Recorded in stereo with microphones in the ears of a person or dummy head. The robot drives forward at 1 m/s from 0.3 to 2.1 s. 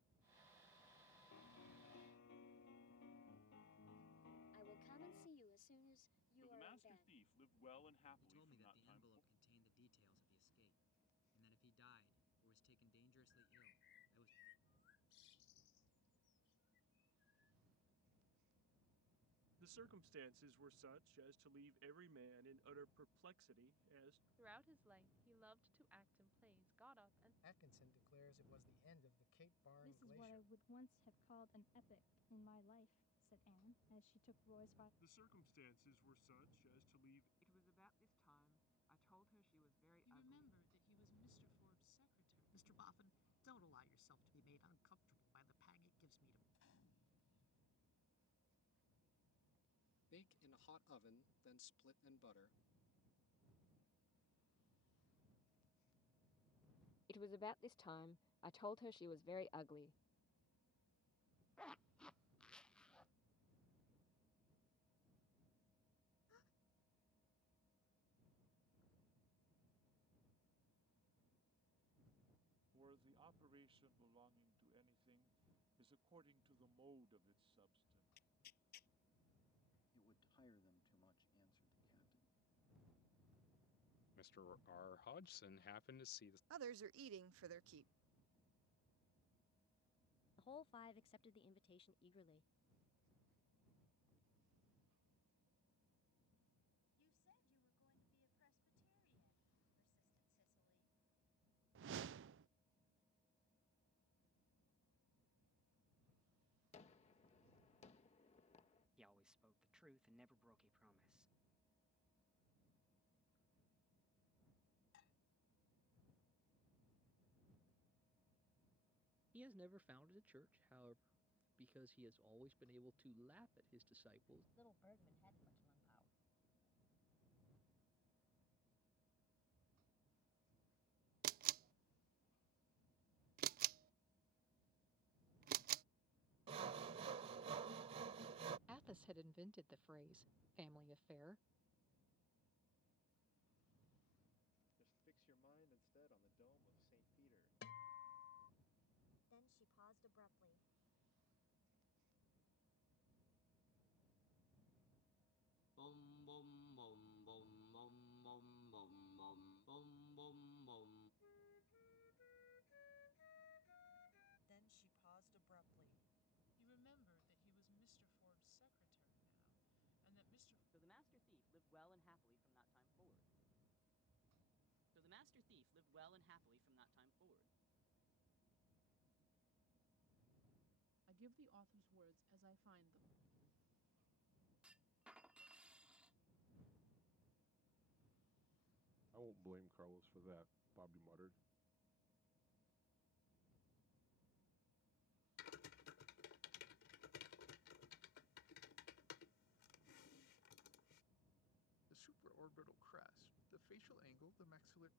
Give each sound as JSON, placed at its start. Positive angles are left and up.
{"t": 1.3, "sound": "a piano", "side_deg": 55}
{"t": 4.5, "sound": "a woman speaking", "side_deg": 50}
{"t": 6.4, "sound": "a man speaking", "side_deg": 30}
{"t": 8.2, "sound": "a man speaking", "side_deg": 70}
{"t": 13.3, "sound": "a bird", "side_deg": 75}
{"t": 19.6, "sound": "a man speaking", "side_deg": -65}
{"t": 24.4, "sound": "a woman speaking", "side_deg": -10}
{"t": 27.4, "sound": "a man speaking", "side_deg": 55}
{"t": 29.8, "sound": "a woman speaking", "side_deg": 35}
{"t": 35.0, "sound": "a man speaking", "side_deg": 50}
{"t": 37.4, "sound": "a woman speaking", "side_deg": 5}
{"t": 40.0, "sound": "a woman speaking", "side_deg": 80}
{"t": 42.5, "sound": "a man speaking", "side_deg": 55}
{"t": 46.5, "sound": "a gunshot", "side_deg": 80}
{"t": 50.1, "sound": "a man speaking", "side_deg": 75}
{"t": 57.1, "sound": "a woman speaking", "side_deg": 25}
{"t": 61.6, "sound": "a zipper", "side_deg": 0}
{"t": 66.3, "sound": "a gasp", "side_deg": 80}
{"t": 72.7, "sound": "a man speaking", "side_deg": -30}
{"t": 78.2, "sound": "tearing paper", "side_deg": 60}
{"t": 79.9, "sound": "a man speaking", "side_deg": 20}
{"t": 84.2, "sound": "a man speaking", "side_deg": 60}
{"t": 86.5, "sound": "a woman speaking", "side_deg": -75}
{"t": 90.4, "sound": "a woman speaking", "side_deg": 25}
{"t": 97.0, "sound": "a woman speaking", "side_deg": 65}
{"t": 101.8, "sound": "a whoosh", "side_deg": -70}
{"t": 106.7, "sound": "a gunshot", "side_deg": 40}
{"t": 109.0, "sound": "a man speaking", "side_deg": -5}
{"t": 114.9, "sound": "dishes clattering", "side_deg": 55}
{"t": 119.3, "sound": "a man speaking", "side_deg": -10}
{"t": 124.5, "sound": "a woman speaking", "side_deg": 5}
{"t": 131.2, "sound": "a camera shutter", "side_deg": -50}
{"t": 136.5, "sound": "sawing", "side_deg": -25}
{"t": 138.7, "sound": "a woman speaking", "side_deg": -5}
{"t": 144.8, "sound": "a man speaking", "side_deg": 50}
{"t": 147.6, "sound": "a guitar", "side_deg": 70}
{"t": 149.3, "sound": "a woman speaking", "side_deg": 80}
{"t": 155.8, "sound": "singing", "side_deg": 65}
{"t": 161.2, "sound": "a flute", "side_deg": 60}
{"t": 164.5, "sound": "a woman speaking", "side_deg": 45}
{"t": 166.6, "sound": "a woman speaking", "side_deg": 80}
{"t": 170.7, "sound": "a man speaking", "side_deg": 5}
{"t": 174.9, "sound": "a man speaking", "side_deg": -70}
{"t": 181.1, "sound": "a woman speaking", "side_deg": -75}
{"t": 184.6, "sound": "a clunk", "side_deg": -5}
{"t": 189.1, "sound": "a man speaking", "side_deg": -15}
{"t": 195.4, "sound": "typing on a keyboard", "side_deg": 50}
{"t": 201.9, "sound": "a man speaking", "side_deg": 85}